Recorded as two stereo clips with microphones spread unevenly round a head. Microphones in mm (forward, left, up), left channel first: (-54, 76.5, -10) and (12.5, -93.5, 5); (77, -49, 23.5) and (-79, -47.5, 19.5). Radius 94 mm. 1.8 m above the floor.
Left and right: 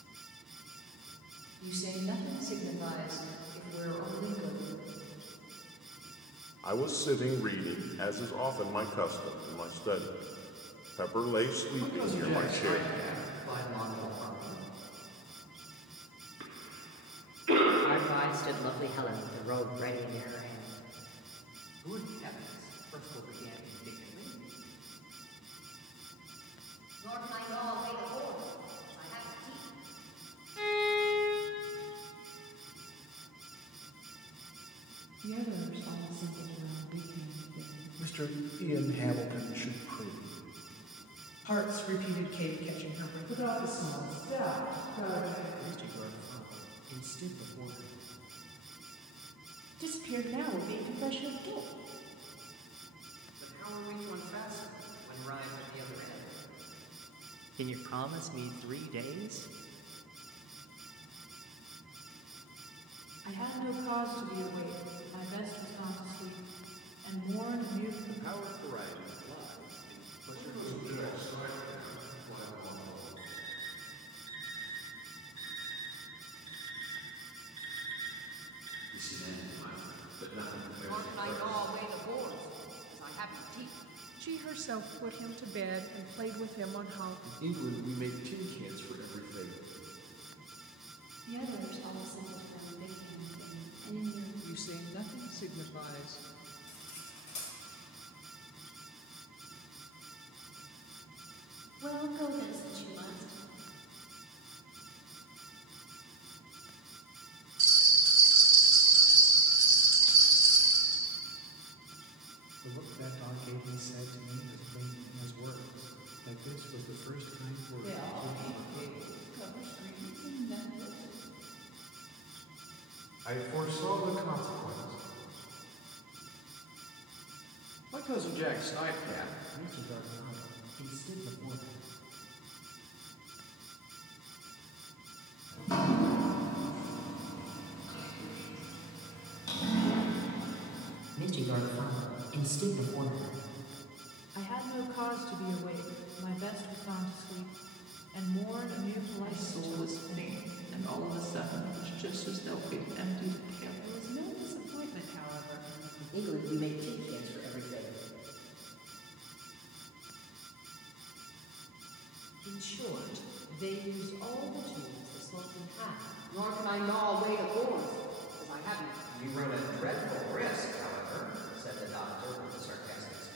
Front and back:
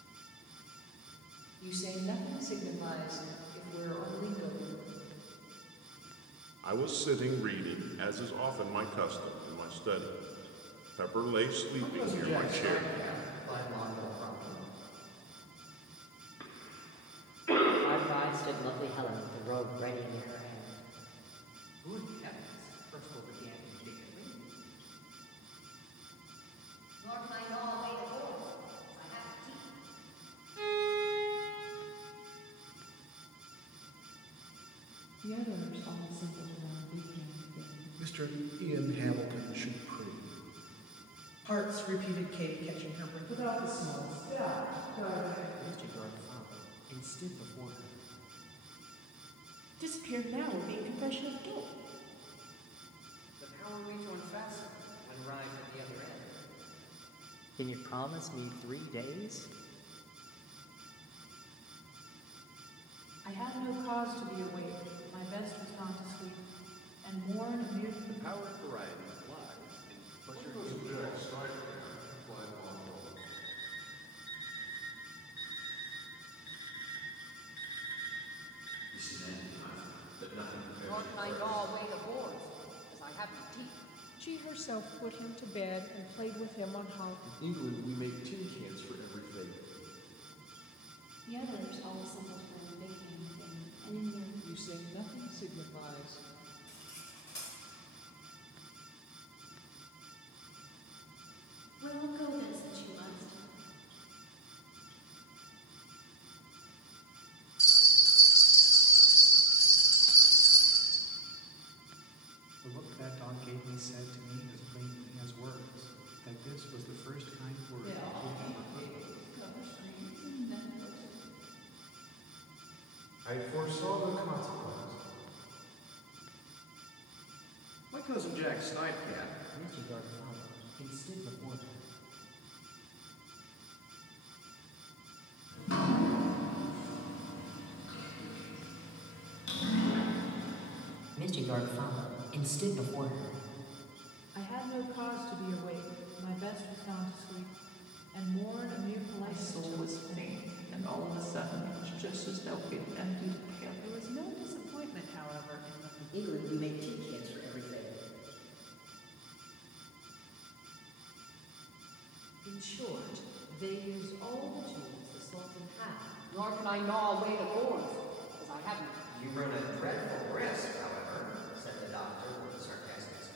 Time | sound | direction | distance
1.6 | a woman speaking | 30° right | 2.5 m
6.6 | a man speaking | 170° right | 0.7 m
11.8 | a man speaking | 5° right | 2 m
16.4 | a cough | 75° right | 2.5 m
17.8 | a man speaking | 65° left | 0.7 m
21.8 | a man speaking | 20° left | 2.5 m
27.0 | a woman speaking | 35° left | 3.5 m
30.6 | a violin | 135° right | 1.2 m
35.2 | a woman speaking | 55° right | 0.9 m
38.0 | a man speaking | 170° right | 0.9 m
41.5 | a woman speaking | 55° left | 1.3 m
43.3 | a woman speaking | 50° left | 1.8 m
45.6 | a woman speaking | 75° right | 1.2 m
49.8 | a woman speaking | 135° right | 1.0 m
53.4 | a man speaking | 40° right | 2 m
57.6 | a man speaking | 70° right | 0.6 m
63.2 | a woman speaking | 85° right | 1.8 m
68.1 | a man speaking | 100° right | 1.4 m
70.3 | a man speaking | 70° right | 3 m
73.2 | an alarm clock | 15° right | 2 m
78.9 | a man speaking | 15° right | 2.5 m
80.8 | a woman speaking | 70° right | 1.2 m
84.2 | a woman speaking | 50° right | 0.5 m
87.2 | a man speaking | 60° right | 0.9 m
91.3 | a woman speaking | 55° right | 2.5 m
94.4 | a woman speaking | 65° left | 0.6 m
96.7 | cutlery clinking | 55° left | 2 m
101.8 | a woman speaking | 5° left | 1.9 m
107.6 | a bell | 70° right | 1.9 m
112.6 | a man speaking | 95° right | 1.8 m
117.8 | a woman speaking | 10° left | 1.3 m
123.2 | a man speaking | 30° left | 2.5 m
127.9 | a man speaking | 40° left | 0.9 m
129.5 | a woman speaking | 105° right | 1.0 m
135.5 | dripping | 35° left | 0.6 m
141.2 | a woman speaking | 90° right | 2.5 m
144.3 | a woman speaking | 55° left | 0.9 m
149.2 | a woman speaking | 75° right | 1.9 m
153.8 | a woman speaking | 95° right | 1.0 m
156.0 | a man speaking | 10° left | 2.0 m
162.4 | a woman speaking | 50° left | 1.1 m
166.3 | a woman speaking | 110° right | 1.4 m
169.1 | a man speaking | 15° left | 3.5 m